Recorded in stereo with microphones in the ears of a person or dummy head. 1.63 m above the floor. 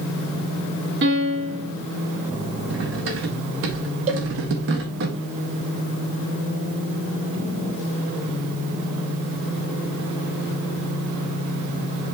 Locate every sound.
1.0 s a piano: 55° right (ahead or behind), 3 m
2.7 s cutlery clinking: 60° right (ahead or behind), 1.5 m
4.1 s a cowbell: 35° right (ahead or behind), 0.9 m